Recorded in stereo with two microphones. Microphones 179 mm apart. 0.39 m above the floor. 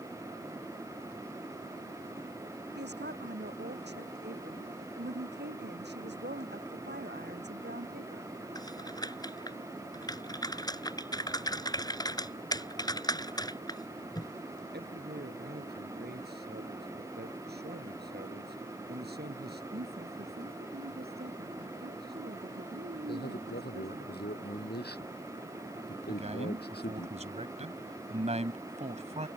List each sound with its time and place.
2.8 s a woman speaking: 80° right
8.6 s typing on a keyboard: 20° left (ahead or behind)
14.7 s a man speaking: 75° right (ahead or behind)
19.7 s a woman speaking: 70° right (ahead or behind)
23.1 s a man speaking: 70° left (ahead or behind)
26.1 s a man speaking: 40° right (ahead or behind)